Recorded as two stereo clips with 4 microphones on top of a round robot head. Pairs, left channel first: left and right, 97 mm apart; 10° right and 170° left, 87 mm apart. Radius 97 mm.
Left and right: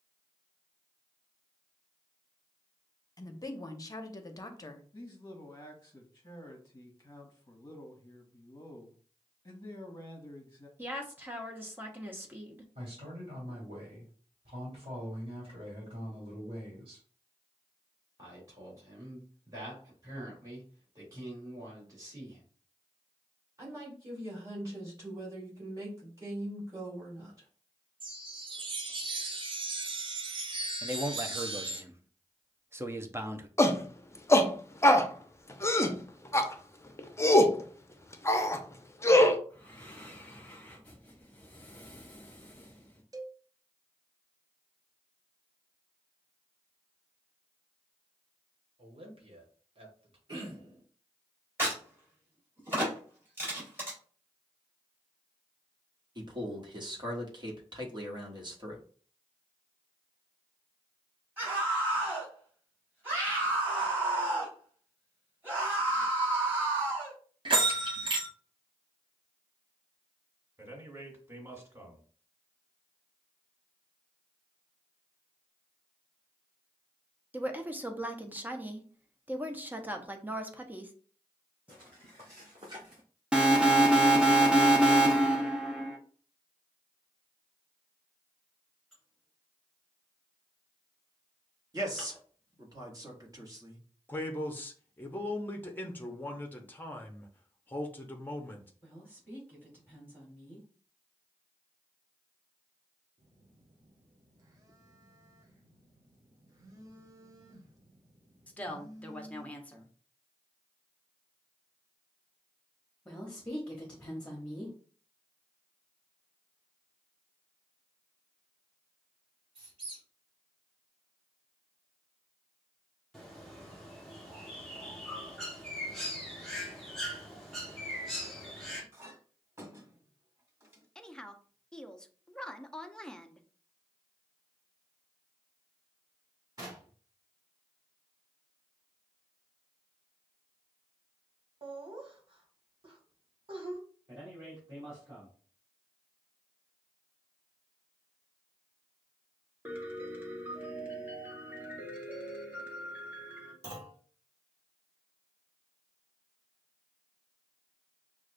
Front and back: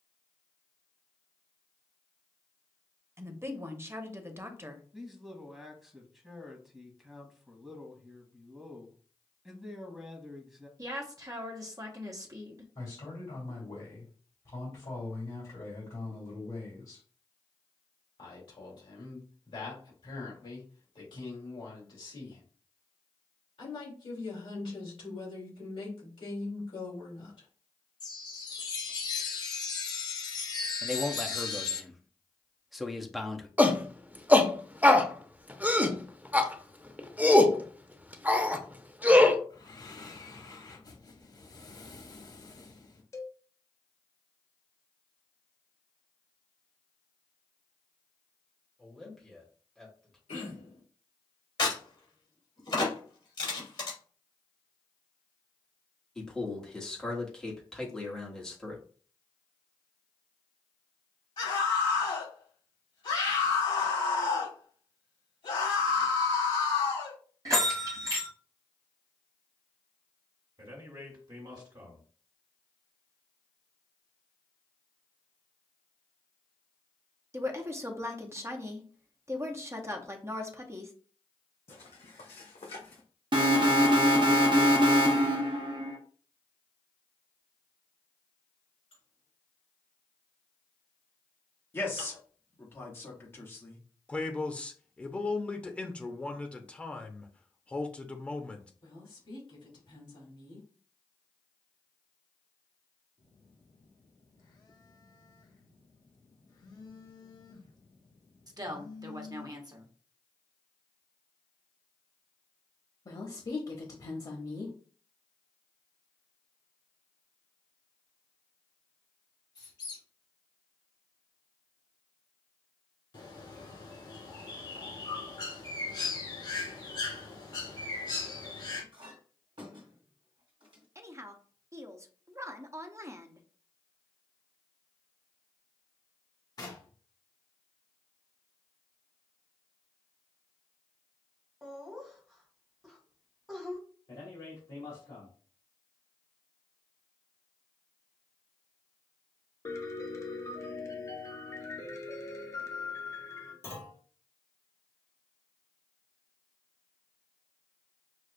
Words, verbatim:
And the big one shouted to the doctor, These little acts of charity count for little here below, and they are rather exact. He asked Howard to slacken his speed. I started on my way, Pond following after I had gone a little ways. I told him that, apparently, the king wanted to see him. I might give you a hunch as to whether you can make the game go or not. And they won't let her go to him. So he is bound to... Oh, oh, ah, ah, oh, ah, oh. Olympia at the... He pulled his scarlet cape tightly around his throat. At any rate, they must come. They were ever so black and shiny. They weren't shut up like Nora's puppies. Yes, replied Sucker tersely. Quabos, able only to enter one at a time, halted a moment. Well, speak if it depends on me. Still, there was no answer. Well, speak if it depends on me. Anyhow, eels run on land. Oh. At any rate, they must come.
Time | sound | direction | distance
3.2 | a woman speaking | 125° left | 0.8 m
4.9 | a man speaking | 95° left | 1.1 m
10.8 | a woman speaking | 155° right | 1.1 m
12.8 | a man speaking | 50° right | 2.5 m
18.2 | a man speaking | 35° right | 2 m
23.6 | a woman speaking | 30° right | 3 m
28.0 | a chime | 55° right | 0.6 m
30.8 | a man speaking | 105° right | 0.7 m
33.6 | a shout | 120° left | 0.7 m
39.5 | breathing | 20° left | 1.0 m
43.1 | a cowbell | 55° right | 0.5 m
48.8 | a man speaking | 95° right | 1.4 m
50.3 | throat clearing | 30° right | 2.5 m
51.6 | a crack | 25° right | 3 m
56.1 | a man speaking | 90° right | 1.4 m
61.4 | a scream | 20° right | 3 m
67.5 | a bell | 125° right | 0.9 m
70.6 | a man speaking | 150° right | 1.9 m
77.3 | a woman speaking | 155° right | 0.8 m
81.7 | footsteps | 10° right | 2.0 m
83.3 | an alarm | 170° right | 0.9 m
88.9 | dishes clattering | 5° right | 2 m
91.7 | a man speaking | 60° right | 1.4 m
94.1 | a man speaking | 50° left | 0.7 m
98.8 | a woman speaking | 20° right | 3 m
103.2 | a phone buzzing | 40° right | 0.9 m
108.5 | a woman speaking | 160° left | 1.0 m
113.0 | a woman speaking | 10° left | 1.0 m
119.5 | a squeak | 50° right | 2 m
123.1 | a bird | straight ahead | 2 m
128.9 | a clink | 155° right | 1.7 m
130.9 | a woman speaking | 165° left | 0.6 m
136.6 | knocking | 40° right | 1.9 m
141.6 | laughter | 105° right | 1.6 m
144.1 | a man speaking | 40° right | 2.5 m
149.7 | a piano | 30° right | 1.1 m
153.6 | a clunk | 60° right | 1.9 m